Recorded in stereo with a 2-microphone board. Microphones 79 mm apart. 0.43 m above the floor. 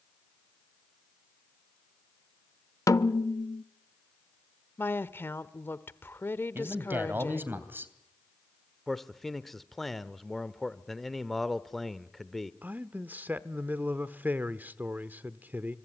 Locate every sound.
2.9 s a snare drum: 45° left (ahead or behind), 0.6 m
4.8 s a woman speaking: 30° left (ahead or behind), 1.0 m
6.5 s a man speaking: 25° right (ahead or behind), 2.5 m
8.9 s a man speaking: centre (ahead or behind), 0.9 m
12.6 s a man speaking: 25° right (ahead or behind), 0.9 m